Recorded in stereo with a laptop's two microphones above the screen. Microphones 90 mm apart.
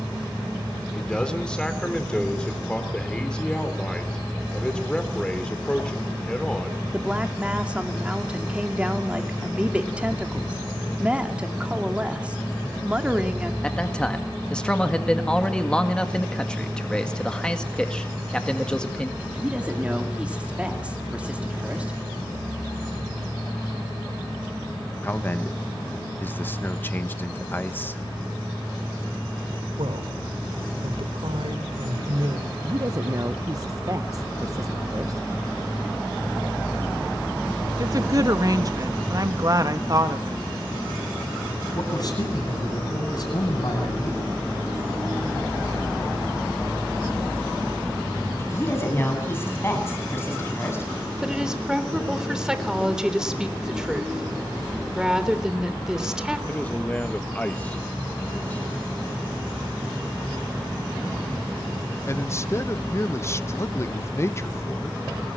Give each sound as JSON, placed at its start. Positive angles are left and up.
{"t": 0.9, "sound": "a man speaking", "side_deg": 10, "distance_m": 3.5}
{"t": 6.9, "sound": "a woman speaking", "side_deg": -15, "distance_m": 2.5}
{"t": 13.6, "sound": "a man speaking", "side_deg": 10, "distance_m": 1.9}
{"t": 19.2, "sound": "a woman speaking", "side_deg": -15, "distance_m": 2.0}
{"t": 25.0, "sound": "a man speaking", "side_deg": 20, "distance_m": 1.3}
{"t": 29.8, "sound": "a man speaking", "side_deg": -85, "distance_m": 3.5}
{"t": 32.5, "sound": "a woman speaking", "side_deg": -40, "distance_m": 0.7}
{"t": 37.8, "sound": "a woman speaking", "side_deg": -40, "distance_m": 1.1}
{"t": 41.8, "sound": "a man speaking", "side_deg": 45, "distance_m": 9.0}
{"t": 48.4, "sound": "a woman speaking", "side_deg": 25, "distance_m": 7.5}
{"t": 51.2, "sound": "a woman speaking", "side_deg": -5, "distance_m": 3.0}
{"t": 56.5, "sound": "a man speaking", "side_deg": 15, "distance_m": 1.0}
{"t": 62.1, "sound": "a man speaking", "side_deg": 30, "distance_m": 0.6}